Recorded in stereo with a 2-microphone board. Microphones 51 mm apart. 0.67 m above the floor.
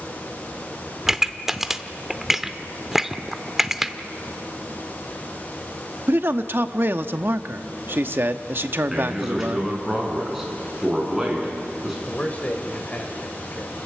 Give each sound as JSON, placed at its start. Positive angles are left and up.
{"t": 1.1, "sound": "a pop", "side_deg": -5, "distance_m": 0.8}
{"t": 6.1, "sound": "a man speaking", "side_deg": -45, "distance_m": 0.8}
{"t": 8.9, "sound": "a man speaking", "side_deg": -5, "distance_m": 6.5}
{"t": 12.1, "sound": "a man speaking", "side_deg": 30, "distance_m": 3.0}